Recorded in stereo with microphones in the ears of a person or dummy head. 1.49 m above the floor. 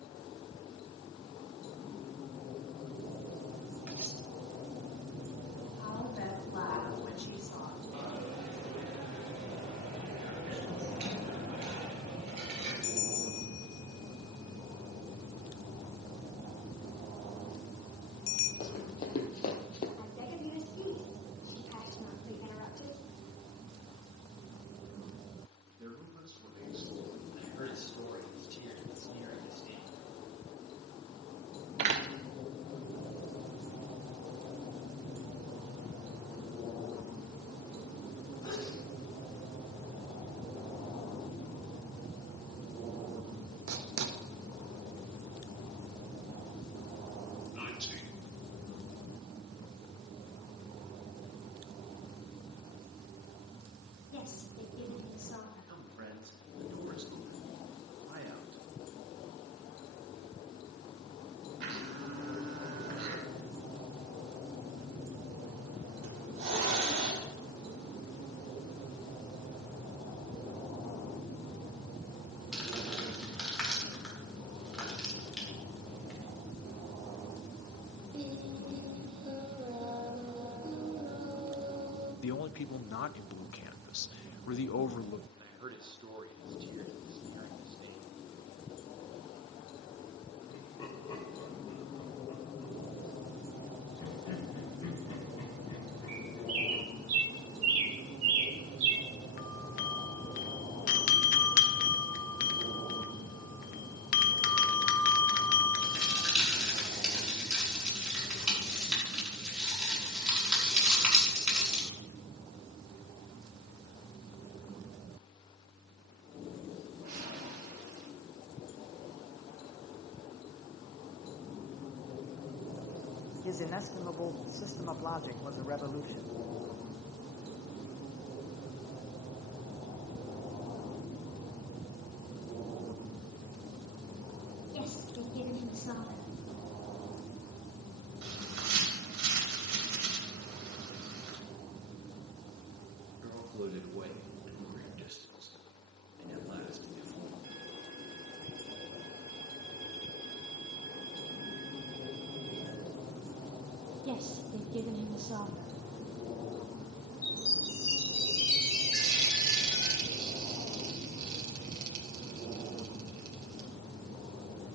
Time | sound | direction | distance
3.9 | cutlery clinking | 5° right (ahead or behind) | 0.8 m
5.8 | a woman speaking | 70° left (ahead or behind) | 6 m
7.9 | a dropped coin | 45° right (ahead or behind) | 5.5 m
12.8 | a bell | 70° left (ahead or behind) | 0.8 m
18.6 | running footsteps | 60° left (ahead or behind) | 3.5 m
20.0 | a woman speaking | 25° left (ahead or behind) | 4.5 m
25.8 | a man speaking | 25° right (ahead or behind) | 2.5 m
27.3 | a man speaking | 50° left (ahead or behind) | 7 m
31.8 | a door slam | 35° right (ahead or behind) | 0.7 m
38.4 | a sneeze | 25° left (ahead or behind) | 5 m
43.7 | writing | 70° right (ahead or behind) | 1.3 m
47.5 | a man speaking | 5° right (ahead or behind) | 6 m
54.1 | a woman speaking | 85° left | 3.5 m
55.7 | a man speaking | 65° right (ahead or behind) | 1.9 m
61.6 | a blender | 60° right (ahead or behind) | 2.5 m
66.0 | a hiss | 40° right (ahead or behind) | 3.5 m
72.5 | crumpling | centre (ahead or behind) | 4.5 m
78.1 | singing | 30° right (ahead or behind) | 2 m
82.2 | a man speaking | 75° left (ahead or behind) | 0.5 m
85.4 | a man speaking | 25° right (ahead or behind) | 1.0 m
90.5 | laughter | 30° left (ahead or behind) | 5 m
96.1 | a bird | 45° right (ahead or behind) | 2 m
99.4 | a doorbell | 50° left (ahead or behind) | 0.9 m
105.8 | a crack | centre (ahead or behind) | 6.5 m
116.8 | a whoosh | 50° right (ahead or behind) | 2.5 m
123.4 | a man speaking | 20° left (ahead or behind) | 0.7 m
134.7 | a woman speaking | 55° left (ahead or behind) | 2.5 m
138.2 | a bird | 70° right (ahead or behind) | 2.5 m
143.2 | a man speaking | 65° right (ahead or behind) | 1.2 m
147.4 | a violin | 50° right (ahead or behind) | 1.7 m
154.1 | a woman speaking | 30° right (ahead or behind) | 0.6 m
157.2 | a chime | 60° left (ahead or behind) | 4 m
158.9 | frying | 50° right (ahead or behind) | 2.5 m